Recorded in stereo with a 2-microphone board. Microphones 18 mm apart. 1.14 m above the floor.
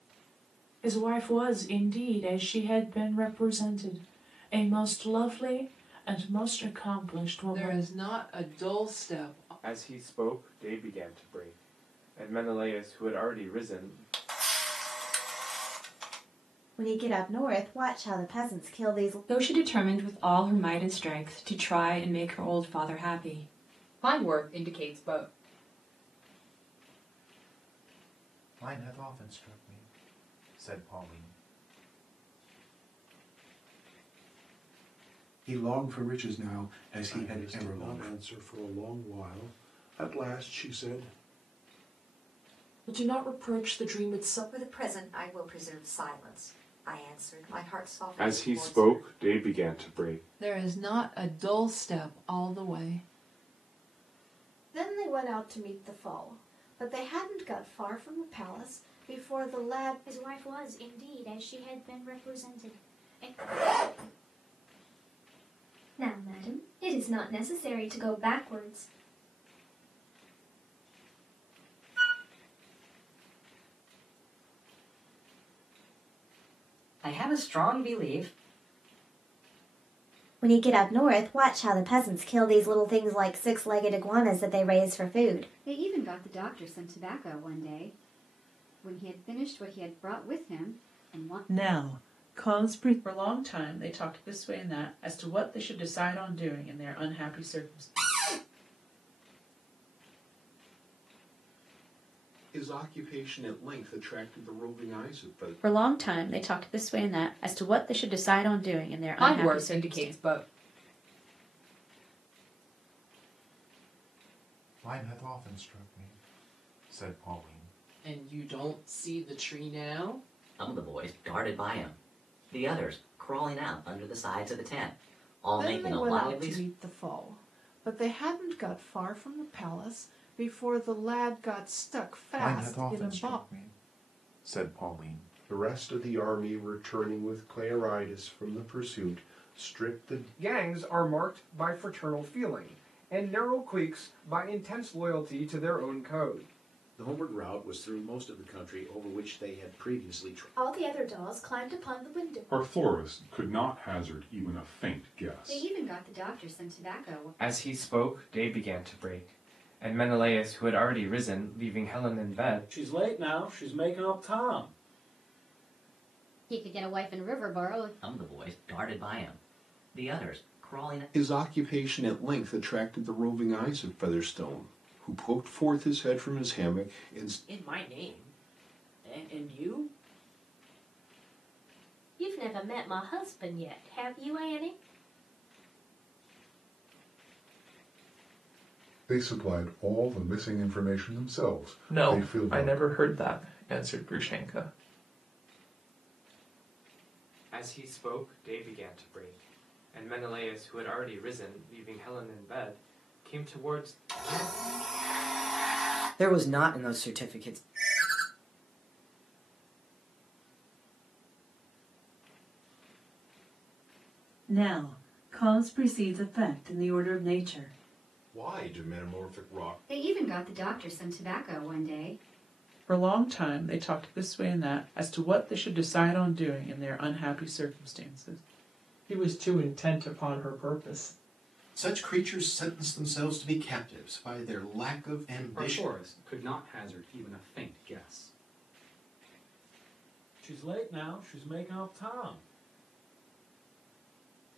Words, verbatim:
His wife was, indeed, as she had been represented, a most lovely and most accomplished woman. There is not a dull step. As he spoke, day began to break, and Menelaus, who had already risen... When you get up north, watch how the peasants kill these... Though she determined with all her might and strength to try and make her old father happy. My work indicates both. Mine hath often struck me, said Pauline. He longed for riches now, as he had ever longed. Did not answer for a long while. At last she said, "But do not reproach the dream itself. For the present I will preserve silence," I answered, my heart softened. As he spoke, her. Day began to break. There is not a dull step all the way. Then they went out to meet the foe, but they hadn't got far from the palace before the lad... His wife was, indeed, as she had been represented. And... Now, madam, it is not necessary to go backwards. I have a strong belief. When you get up north, watch how the peasants kill these little things like six-legged iguanas that they raise for food. They even got the doctor some tobacco one day, when he had finished what he had brought with him, and want... Now, cause breathe. For a long time, they talked this way and that as to what they should decide on doing in their unhappy circumstances. His occupation at length attracted the roving eyes of both. For a long time, they talked this way and that as to what they should decide on doing in their unhappy circumstances. My work indicates both. Mine hath often struck me, said Pauline. And you don't see the tree now? Some of the boys darted by him. The others crawling out under the sides of the tent, all then making a lively... Then they went out to meet the foe, but they hadn't got far from the palace before the lad got stuck fast in a box, said Pauline. The rest of the army, returning with Clearidas from the pursuit, stripped the... Gangs are marked by fraternal feeling, and narrow cliques by intense loyalty to their own code. The homeward route was through most of the country over which they had previously traveled. All the other dolls climbed upon the window. Arthurus could not hazard even a faint guess. They even got the doctor some tobacco. As he spoke, day began to break, and Menelaus, who had already risen, leaving Helen in bed... She's late now. She's making up Tom. He could get a wife in Riverboro. Some of the boys darted by him. The others crawling... His occupation at length attracted the roving eyes of Featherstone, who poked forth his head from his hammock and... In my name? And, and you? You've never met my husband yet, have you, Annie? They supplied all the missing information themselves. No, I never heard that, answered Grushenka. As he spoke, day began to break, and Menelaus, who had already risen, leaving Helen in bed, came towards... There was not in those certificates. Now, cause precedes effect in the order of nature. Why do metamorphic rock... They even got the doctor some tobacco one day. For a long time, they talked this way and that as to what they should decide on doing in their unhappy circumstances. He was too intent upon her purpose. Such creatures sentenced themselves to be captives by their lack of ambition. Arthurus could not hazard even a faint guess. She's late now. She's making up Tom.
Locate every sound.
0.8 s a woman speaking: 60° left (ahead or behind), 1.6 m
7.5 s a woman speaking: 55° left (ahead or behind), 1.1 m
9.6 s a man speaking: 60° right (ahead or behind), 1.1 m
14.1 s a camera shutter: 5° right (ahead or behind), 0.9 m
16.8 s a woman speaking: 10° left (ahead or behind), 0.6 m
19.3 s a woman speaking: 20° left (ahead or behind), 1.0 m
24.0 s a woman speaking: 50° left (ahead or behind), 0.8 m
28.6 s a man speaking: 30° right (ahead or behind), 2.0 m
35.5 s a man speaking: 80° right, 1.5 m
37.1 s a man speaking: 20° right (ahead or behind), 0.9 m
42.9 s a woman speaking: 45° right (ahead or behind), 1.3 m
44.5 s a woman speaking: 75° right (ahead or behind), 2 m
48.2 s a man speaking: 60° right (ahead or behind), 1.5 m
50.4 s a woman speaking: 25° right (ahead or behind), 0.5 m
54.7 s a woman speaking: 25° right (ahead or behind), 1.9 m
60.1 s a woman speaking: 70° right (ahead or behind), 1.1 m
63.4 s a zipper: 40° right (ahead or behind), 2 m
66.0 s a woman speaking: 75° right (ahead or behind), 2.0 m
72.0 s a flute: 35° right (ahead or behind), 0.7 m
77.0 s a man speaking: 70° right (ahead or behind), 2 m
80.4 s a woman speaking: 20° right (ahead or behind), 0.6 m
85.7 s a woman speaking: 75° left (ahead or behind), 0.7 m
91.5 s a woman speaking: centre (ahead or behind), 0.5 m
93.0 s a woman speaking: 80° left, 1.3 m
98.0 s a cupboard door: 30° right (ahead or behind), 1.2 m
102.5 s a man speaking: 60° right (ahead or behind), 1.8 m
105.6 s a woman speaking: 35° left (ahead or behind), 0.5 m
109.2 s a woman speaking: 35° right (ahead or behind), 0.7 m
114.8 s a man speaking: 60° right (ahead or behind), 1.3 m
118.0 s a woman speaking: 5° left (ahead or behind), 1.0 m
120.6 s a man speaking: 65° right (ahead or behind), 1.8 m
125.6 s a woman speaking: 40° right (ahead or behind), 0.5 m
132.4 s a man speaking: 40° left (ahead or behind), 0.6 m
135.5 s a man speaking: 15° right (ahead or behind), 1.4 m
140.4 s a man speaking: 35° right (ahead or behind), 1.7 m
147.0 s a man speaking: 40° left (ahead or behind), 0.8 m
150.6 s a woman speaking: 60° right (ahead or behind), 1.4 m
152.5 s a man speaking: 55° right (ahead or behind), 1.0 m
155.5 s a woman speaking: 70° left (ahead or behind), 1.7 m
157.4 s a man speaking: 5° left (ahead or behind), 1.0 m
162.7 s a man speaking: 70° right (ahead or behind), 1.7 m
166.5 s a woman speaking: 35° right (ahead or behind), 0.7 m
168.0 s a man speaking: 70° right (ahead or behind), 2 m
171.1 s a man speaking: 35° right (ahead or behind), 0.6 m
177.5 s a man speaking: 50° right (ahead or behind), 1.0 m
182.2 s a woman speaking: 65° left (ahead or behind), 1.2 m
189.1 s a man speaking: 65° right (ahead or behind), 1.3 m
191.9 s a woman speaking: 65° left (ahead or behind), 0.8 m
197.5 s a man speaking: 35° left (ahead or behind), 1.4 m
204.1 s a blender: 30° right (ahead or behind), 1.3 m
206.2 s a man speaking: 20° right (ahead or behind), 0.5 m
207.8 s a ringtone: 75° right (ahead or behind), 1.3 m
214.5 s a woman speaking: 75° right (ahead or behind), 2 m
218.3 s a man speaking: 20° right (ahead or behind), 1.2 m
219.9 s a woman speaking: 40° right (ahead or behind), 2 m
222.9 s a woman speaking: 5° right (ahead or behind), 0.6 m
229.1 s a woman speaking: 45° left (ahead or behind), 1.3 m
231.8 s a man speaking: 70° left (ahead or behind), 1.7 m
235.6 s a man speaking: 40° right (ahead or behind), 1.6 m
240.4 s a man speaking: 40° right (ahead or behind), 1.9 m